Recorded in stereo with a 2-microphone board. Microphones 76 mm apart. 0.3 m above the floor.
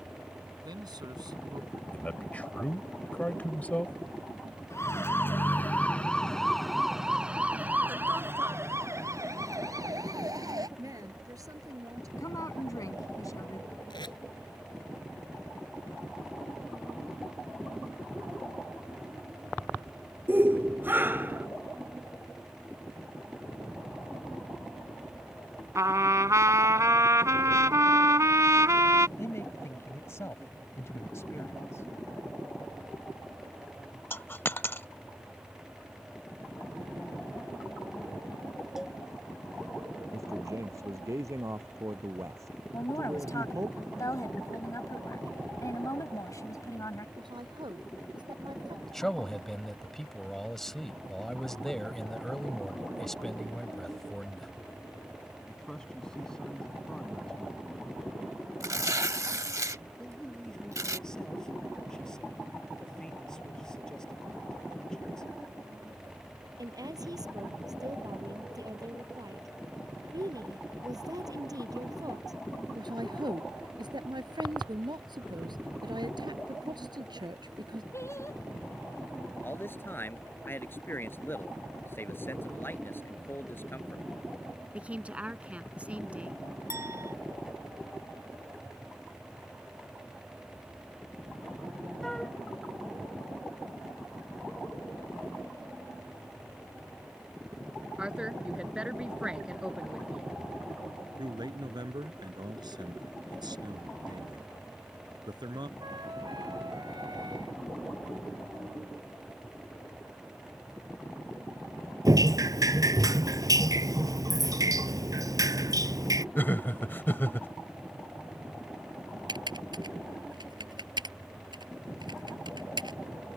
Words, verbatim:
Answers. Can that be true? He cried to himself. Man, there's something wrong. Come out and drink, he shouted. They make thinking itself into an experience. Mister Jenks was gazing off toward the west. While Nora was talking, Belle had been holding up her work, and in a moment more she was putting on her... Which I hope is that my fault. The trouble had been that the people were all asleep while I was there in the early morning, expending my breath for nothing. Trust you see signs of progress, my boy. Will you leave me to myself? She said, with a faintness which suggested intelligence. And as he spoke, still babbling, the other replied, Really, was that indeed your thought? What I hope is that my friends will not suppose that I attacked the Protestant Church because... All this time, I had experienced little, save a sense of lightness and cold discomfort. They came to our camp the same day. Arthur, you had better be frank and open with me. Through late November and all December, it snowed daily. The thermometer...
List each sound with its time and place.
0.6 s a man speaking: 65° right (ahead or behind)
1.9 s a man speaking: 20° left (ahead or behind)
4.7 s a siren: 40° left (ahead or behind); by 10.7 s 55° right (ahead or behind)
10.8 s a woman speaking: 50° right (ahead or behind)
12.2 s a woman speaking: 50° left (ahead or behind)
13.9 s tape being pulled: 80° left
20.3 s a shout: 25° right (ahead or behind)
25.8 s a trumpet: 40° right (ahead or behind)
29.2 s a man speaking: 40° left (ahead or behind)
34.1 s a dropped coin: 30° left (ahead or behind)
38.8 s a cowbell: 5° right (ahead or behind)
40.1 s a man speaking: 40° right (ahead or behind)
42.7 s a woman speaking: 45° left (ahead or behind)
47.2 s a woman speaking: 85° right
48.9 s a man speaking: 5° left (ahead or behind)
55.5 s a man speaking: 10° left (ahead or behind)
58.6 s tearing paper: 45° right (ahead or behind)
60.0 s a man speaking: 10° left (ahead or behind)
66.6 s a woman speaking: 55° right (ahead or behind)
72.8 s a woman speaking: 70° right (ahead or behind)
77.9 s singing: 40° left (ahead or behind)
79.4 s a man speaking: 30° left (ahead or behind)
84.7 s a woman speaking: 15° right (ahead or behind)
86.7 s a clink: 40° right (ahead or behind)
92.0 s a flute: 5° left (ahead or behind)
98.0 s a woman speaking: 10° right (ahead or behind)
101.2 s a man speaking: 70° right (ahead or behind)
105.8 s a flute: 60° right (ahead or behind)
112.0 s dripping: 50° right (ahead or behind)
116.3 s laughter: 25° left (ahead or behind)
119.3 s typing on a keyboard: 75° right (ahead or behind)